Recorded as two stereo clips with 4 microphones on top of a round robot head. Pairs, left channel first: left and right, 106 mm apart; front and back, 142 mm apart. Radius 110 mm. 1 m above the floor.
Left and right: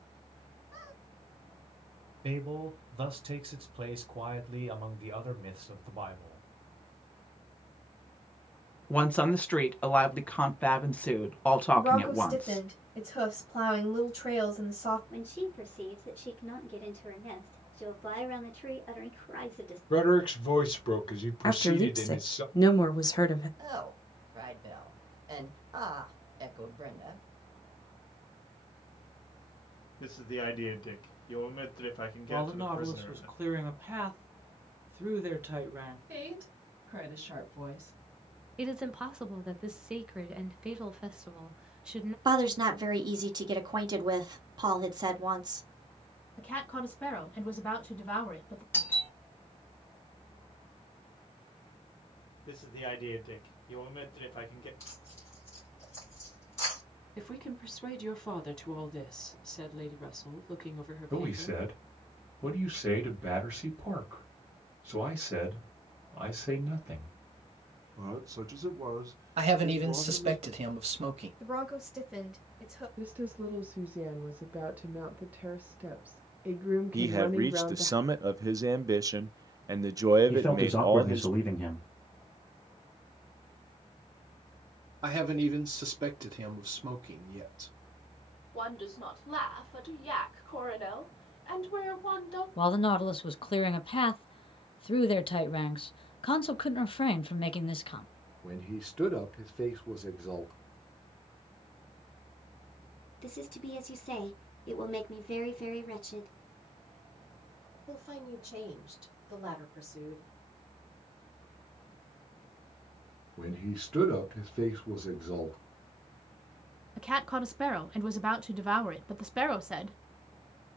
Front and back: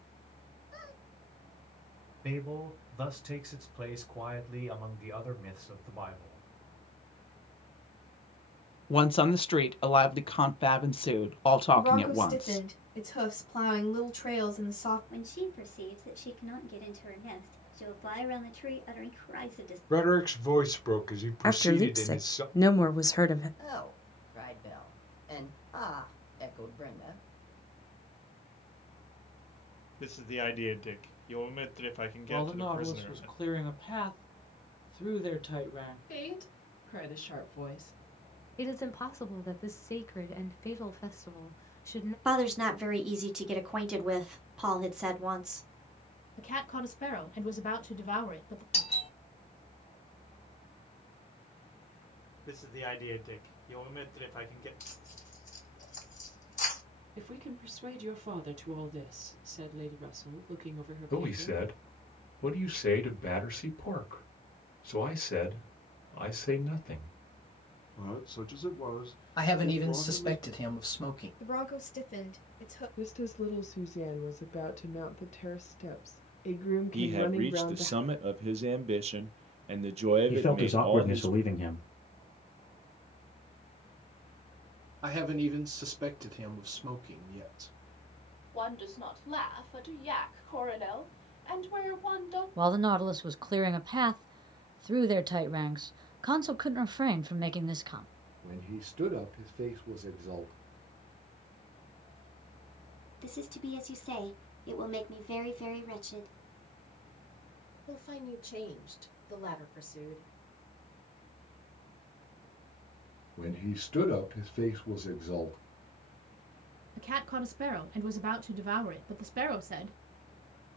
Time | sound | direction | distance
0.7 | a squeak | 5° right | 1.7 m
2.2 | a man speaking | 100° right | 1.1 m
8.9 | a woman speaking | 20° left | 0.5 m
11.8 | a woman speaking | 20° left | 2 m
15.1 | a woman speaking | 15° left | 1.9 m
19.9 | a man speaking | 60° left | 1.1 m
21.4 | a woman speaking | 55° left | 0.6 m
23.6 | a woman speaking | 55° right | 1.1 m
30.0 | a man speaking | 40° left | 0.8 m
32.3 | a man speaking | 30° right | 1.0 m
36.1 | a woman speaking | 15° right | 1.8 m
38.6 | a woman speaking | 20° right | 0.7 m
42.2 | a woman speaking | 100° right | 0.9 m
46.4 | a woman speaking | 15° left | 1.3 m
48.7 | a doorbell | 25° left | 1.2 m
52.5 | a man speaking | 60° left | 1.1 m
54.8 | tearing paper | 25° left | 2 m
57.2 | a woman speaking | 170° left | 1.3 m
61.1 | a man speaking | 10° right | 1.7 m
68.0 | a man speaking | 45° right | 0.9 m
69.4 | a man speaking | 65° right | 0.9 m
71.4 | a woman speaking | 5° right | 0.9 m
73.0 | a woman speaking | 20° right | 0.7 m
76.9 | a man speaking | 145° right | 0.5 m
80.3 | a man speaking | 15° left | 0.7 m
85.0 | a man speaking | 125° right | 0.9 m
88.5 | a woman speaking | 40° left | 2.0 m
92.6 | a man speaking | 120° left | 0.5 m
98.4 | a man speaking | 175° left | 0.8 m
103.2 | a woman speaking | 45° left | 2.0 m
107.9 | a woman speaking | 5° right | 1.9 m
113.4 | a man speaking | 5° right | 1.2 m
117.0 | a woman speaking | 175° right | 0.5 m